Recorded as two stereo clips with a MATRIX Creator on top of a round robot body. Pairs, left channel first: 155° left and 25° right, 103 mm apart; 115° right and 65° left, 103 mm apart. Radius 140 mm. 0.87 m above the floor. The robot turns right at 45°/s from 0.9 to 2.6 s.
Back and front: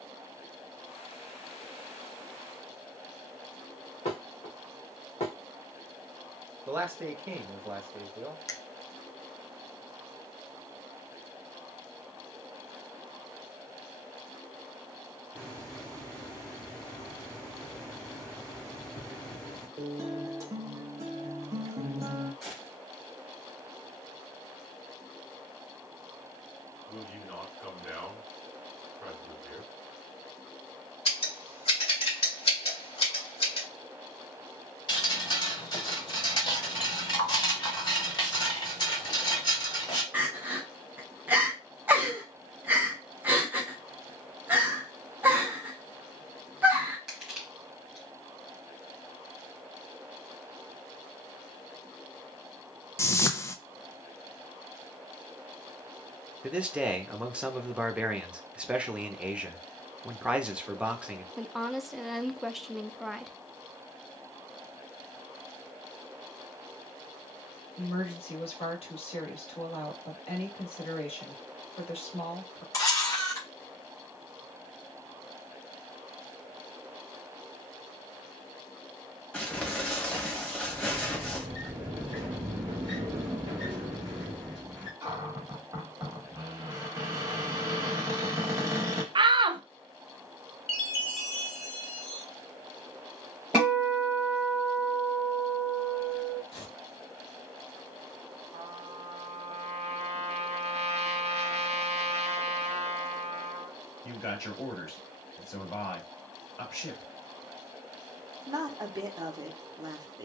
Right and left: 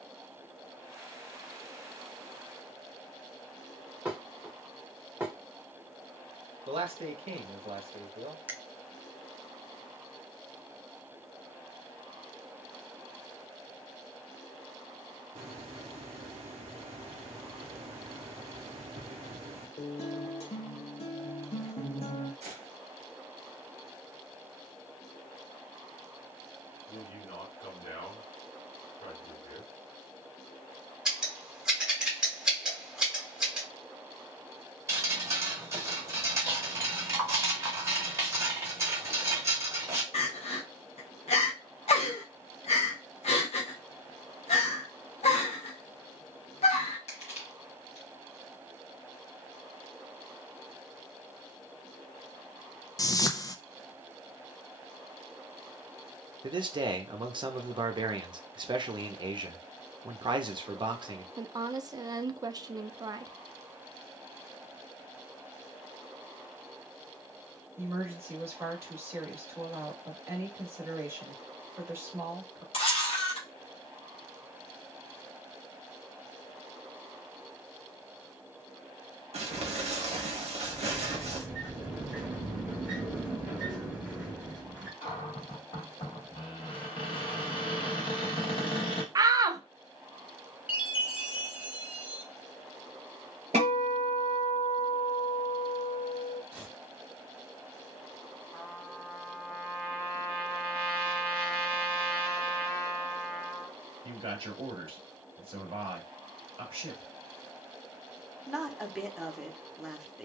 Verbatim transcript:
The Last Day King of Last Day's Wheel. Will you not come down, President Beer? To this day, among some of the barbarians, especially in Asia, when prizes for boxing an honest and unquestioning pride. The emergency was far too serious to allow of any consideration for their small... You got your orders, and so have I. Up ship. Not a bit of it, laughed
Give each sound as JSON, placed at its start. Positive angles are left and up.
{"t": 4.0, "sound": "dishes clattering", "azimuth_deg": 145, "distance_m": 1.3}
{"t": 6.7, "sound": "a man speaking", "azimuth_deg": 45, "distance_m": 0.8}
{"t": 8.5, "sound": "a finger snap", "azimuth_deg": 130, "distance_m": 0.6}
{"t": 15.3, "sound": "a hiss", "azimuth_deg": 85, "distance_m": 0.6}
{"t": 19.8, "sound": "a guitar", "azimuth_deg": -85, "distance_m": 0.7}
{"t": 22.4, "sound": "a gunshot", "azimuth_deg": 70, "distance_m": 1.0}
{"t": 26.9, "sound": "a man speaking", "azimuth_deg": -115, "distance_m": 1.7}
{"t": 31.1, "sound": "scissors", "azimuth_deg": 150, "distance_m": 1.7}
{"t": 34.9, "sound": "dripping", "azimuth_deg": 125, "distance_m": 1.6}
{"t": 40.1, "sound": "crying", "azimuth_deg": -95, "distance_m": 0.7}
{"t": 47.1, "sound": "crushing", "azimuth_deg": -105, "distance_m": 1.8}
{"t": 53.0, "sound": "a whoosh", "azimuth_deg": -150, "distance_m": 0.5}
{"t": 56.4, "sound": "a man speaking", "azimuth_deg": 55, "distance_m": 0.8}
{"t": 61.4, "sound": "a woman speaking", "azimuth_deg": 65, "distance_m": 0.5}
{"t": 67.8, "sound": "a woman speaking", "azimuth_deg": 135, "distance_m": 1.4}
{"t": 72.7, "sound": "a camera shutter", "azimuth_deg": -145, "distance_m": 0.9}
{"t": 79.3, "sound": "crumpling", "azimuth_deg": 80, "distance_m": 1.1}
{"t": 80.7, "sound": "a sliding door", "azimuth_deg": 0, "distance_m": 0.6}
{"t": 85.0, "sound": "a cupboard door", "azimuth_deg": -80, "distance_m": 1.1}
{"t": 89.2, "sound": "a shout", "azimuth_deg": 15, "distance_m": 0.5}
{"t": 90.7, "sound": "a chime", "azimuth_deg": 145, "distance_m": 0.5}
{"t": 93.5, "sound": "a guitar", "azimuth_deg": 60, "distance_m": 0.8}
{"t": 96.5, "sound": "tearing paper", "azimuth_deg": 145, "distance_m": 1.5}
{"t": 98.5, "sound": "a trumpet", "azimuth_deg": -30, "distance_m": 0.7}
{"t": 104.0, "sound": "a man speaking", "azimuth_deg": 100, "distance_m": 1.5}
{"t": 108.5, "sound": "a woman speaking", "azimuth_deg": -15, "distance_m": 0.9}